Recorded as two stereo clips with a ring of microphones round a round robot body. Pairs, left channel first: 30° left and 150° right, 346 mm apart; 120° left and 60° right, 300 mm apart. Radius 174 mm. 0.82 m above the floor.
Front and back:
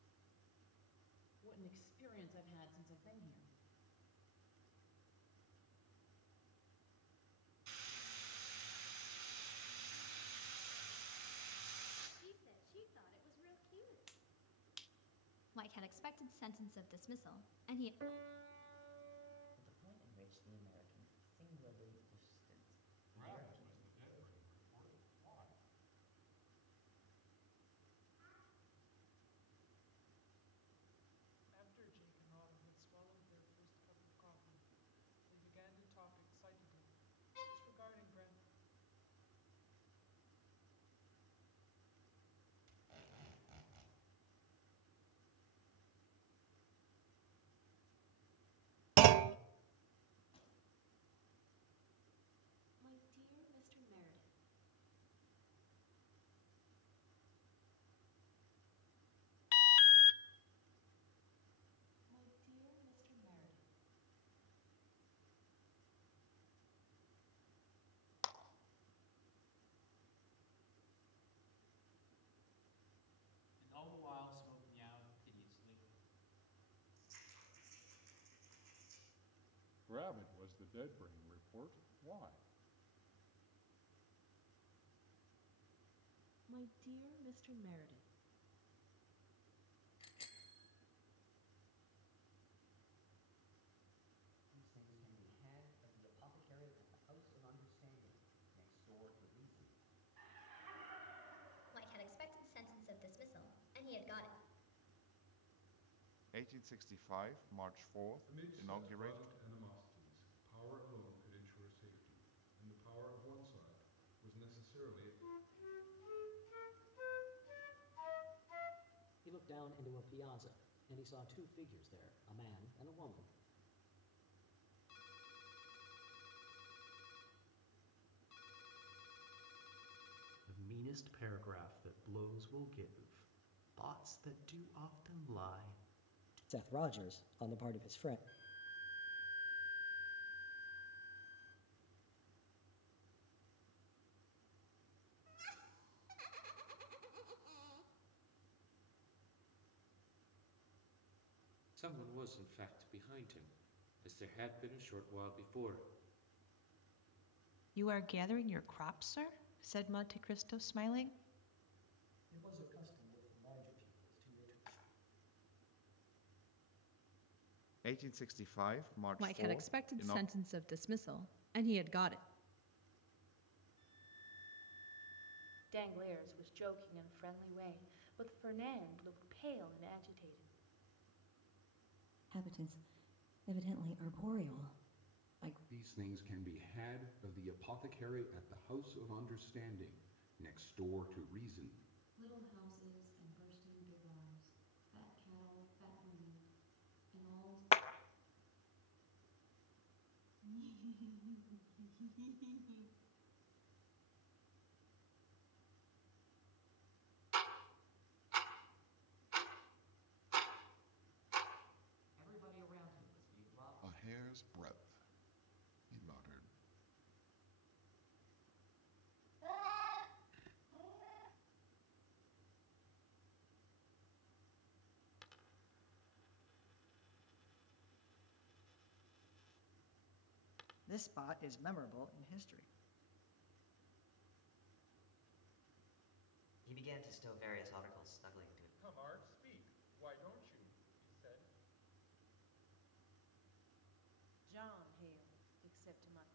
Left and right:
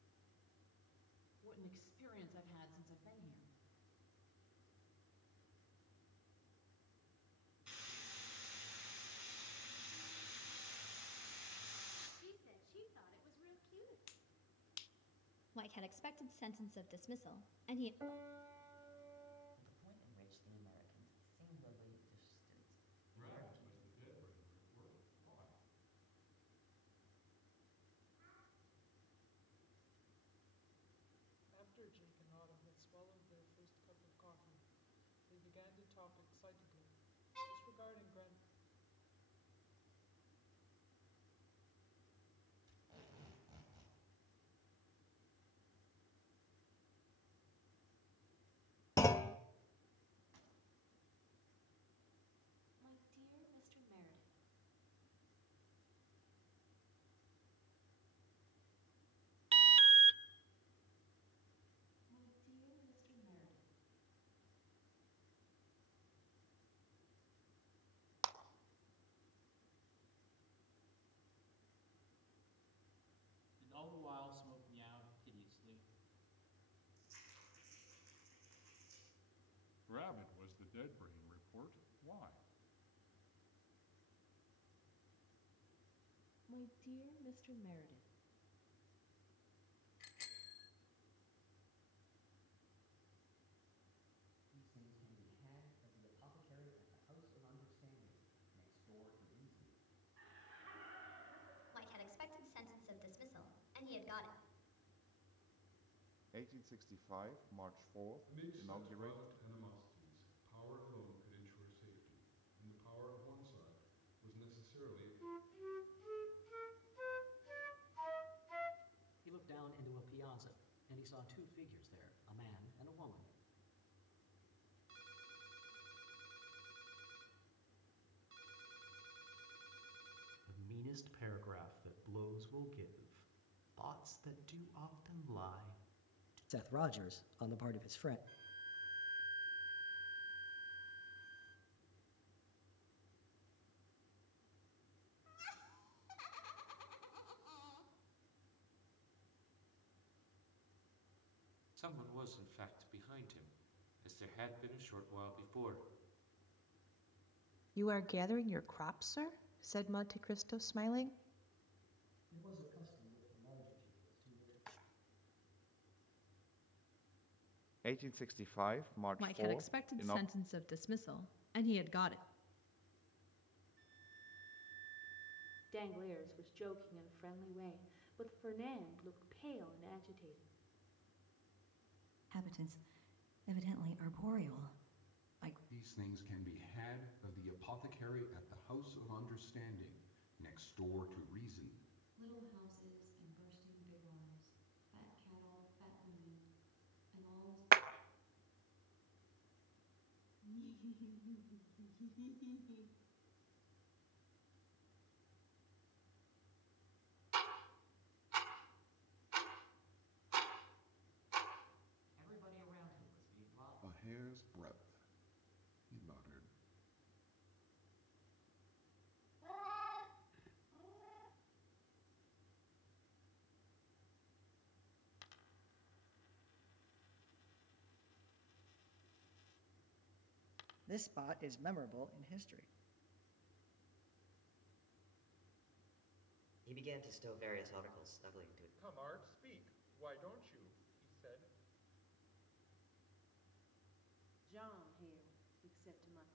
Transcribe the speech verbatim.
What an experience I've had since I've been here. She said she thought it was real cute. White had expected sentence of dismissal, and he... At the point in which the Americans, singularly distant... The Americans began waiting for further. Why? After Jake and Autumn had swallowed their first cup of coffee, they began to talk excitedly, disregarding Brent. My dear Mister Meredith, My dear Mister Meredith, And all the while Smoke meowed piteously. Rabbit was the dead brain report. Why? My dear Mister Meredith, He seems to be the head of the apothecary at the House of Understanding, next door to Reason. White had expected sentence of dismissal, and he had got it. eighteen sixty-five, March fourth, Amidst inaugurated. Such animosities, power alone could ensure safety, and the power of one side was necessarily... He looked down into a piazza, and he saw two figures there, a man and a woman. The meanest paragraph that blows will give, thoughts that do often lie. Seth Rogers, on the part of his friend. Someone was, in fact, behind him, as there had been a short while before. You are gathering your crops, sir? Said Monte Cristo, smiling. It was a custom with the larger peoples to return. eighteen sixty-five, March fourth. Mike had expected sentence of dismissal, and he had got it. Danglars was joking in a friendly way, but Fernand looked pale and agitated. Habitants, evidently arboreal. Like these things can be had of the apothecary at the House of Understanding, next door to Reason. Little houses and bursting big eyes, fat cattle, fat women, and all... Everybody around him was eavesdropping. A hair's breadth, he muttered. This spot is memorable in history. He began to stow various articles snugly into it. Come, Art, speak. Why don't you? He said. John hailed, except to my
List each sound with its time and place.
1.4 s a woman speaking: 85° left, 2.5 m
7.7 s frying: 145° right, 9.5 m
12.2 s a woman speaking: 85° left, 2 m
14.1 s a finger snap: 120° left, 0.6 m
15.6 s a woman speaking: 60° left, 1.2 m
18.0 s a piano: 135° right, 0.6 m
19.6 s a man speaking: 80° right, 4 m
23.1 s a man speaking: straight behind, 7 m
28.2 s a child speaking: 95° right, 8.5 m
31.5 s a woman speaking: 50° left, 3.5 m
37.4 s a violin: 30° left, 3.5 m
42.7 s tape being pulled: 140° right, 5 m
49.0 s a clunk: 160° right, 0.5 m
50.3 s a pop: 45° right, 7 m
52.8 s a woman speaking: 100° right, 3 m
59.5 s an alarm: 10° left, 0.9 m
62.1 s a woman speaking: straight behind, 5.5 m
68.2 s a clap: 25° right, 0.9 m
73.6 s a man speaking: 10° left, 7 m
77.0 s scissors: 115° right, 9.5 m
79.9 s a man speaking: 135° left, 1.5 m
86.5 s a woman speaking: 175° left, 1.0 m
90.0 s a bicycle bell: 105° left, 3 m
94.5 s a man speaking: 140° right, 3.5 m
100.2 s laughter: 120° right, 6 m
101.7 s a woman speaking: 90° left, 3.5 m
106.3 s a man speaking: 140° right, 0.8 m
108.3 s a man speaking: 100° right, 4 m
115.2 s a flute: 30° left, 2.5 m
119.2 s a man speaking: 105° left, 1.9 m
124.9 s a ringtone: 15° right, 6.5 m
130.5 s a woman speaking: 105° right, 2.0 m
136.5 s a man speaking: 100° left, 0.7 m
138.3 s a flute: 30° right, 1.5 m
145.3 s laughter: 145° left, 3 m
151.8 s a man speaking: 85° right, 2.5 m
157.8 s a woman speaking: 40° left, 1.0 m
162.3 s a man speaking: 140° right, 6 m
164.7 s a drawer: 30° left, 4 m
167.8 s a man speaking: 40° left, 0.6 m
169.2 s a woman speaking: 155° left, 0.6 m
173.8 s a flute: 75° right, 1.5 m
175.7 s a woman speaking: 150° right, 1.6 m
182.3 s a woman speaking: 75° right, 1.0 m
185.7 s a man speaking: 145° left, 2.0 m
192.2 s a woman speaking: 95° right, 9.5 m
197.7 s a clap: 30° right, 0.7 m
200.4 s laughter: straight behind, 2 m
207.3 s ticking: 105° right, 1.9 m
212.2 s a man speaking: 105° right, 9.5 m
213.8 s a man speaking: 145° right, 1.3 m
219.4 s a cat meowing: 150° right, 0.6 m
225.2 s a dropped coin: 120° left, 1.1 m
230.9 s a man speaking: 5° right, 1.0 m
236.7 s a man speaking: 5° left, 4 m
238.8 s a woman speaking: 25° left, 4 m
244.5 s a woman speaking: 150° right, 1.7 m